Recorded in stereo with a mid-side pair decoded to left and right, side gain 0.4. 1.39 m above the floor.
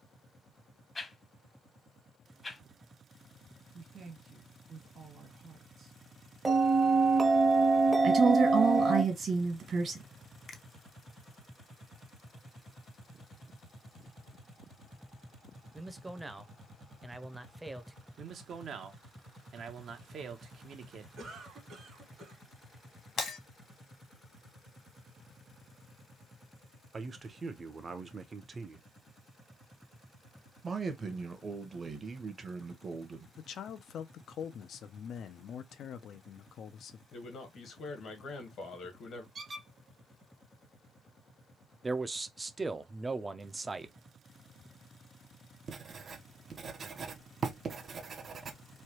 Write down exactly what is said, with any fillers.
We thank you with all our hearts. I told her all I had seen of the person. We must go now, and I will not fail to... We must go now, and I will not fail to communicate. I used to hear you when I was making tea. My opinion, old lady, returned the golden. The child felt the coldness of men more terribly than the coldness of... It would not be square to my grandfather, who never... There was still no one in sight.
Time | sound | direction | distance
0.9 | a whoosh | 30° left | 0.9 m
3.7 | a woman speaking | 55° right | 1.6 m
6.5 | a bell | 25° right | 0.8 m
8.0 | a woman speaking | 55° right | 1.7 m
10.5 | a finger snap | 55° left | 0.7 m
15.7 | a man speaking | 15° right | 0.7 m
18.2 | a man speaking | 65° right | 0.8 m
21.2 | a cough | 60° right | 1.4 m
23.2 | breaking glass | 65° left | 1.5 m
26.9 | a man speaking | 40° right | 0.8 m
30.6 | a man speaking | 40° right | 0.9 m
33.4 | a man speaking | 70° left | 0.5 m
37.1 | a man speaking | 70° left | 1.4 m
39.4 | a squeak | 45° right | 1.2 m
41.8 | a man speaking | 25° right | 0.5 m
45.7 | writing | 50° right | 0.7 m